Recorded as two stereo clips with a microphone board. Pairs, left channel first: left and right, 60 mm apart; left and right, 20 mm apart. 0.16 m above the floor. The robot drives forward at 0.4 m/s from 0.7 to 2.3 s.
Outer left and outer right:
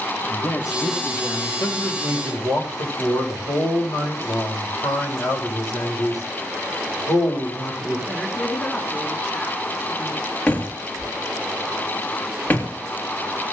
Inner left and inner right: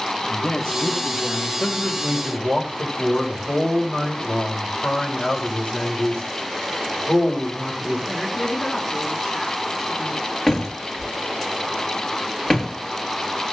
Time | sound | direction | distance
0.2 | a man speaking | 70° left (ahead or behind) | 5 m
1.6 | a man speaking | 80° left | 7 m
8.1 | a woman speaking | 20° left (ahead or behind) | 2.5 m
10.5 | a door slam | 25° left (ahead or behind) | 2.5 m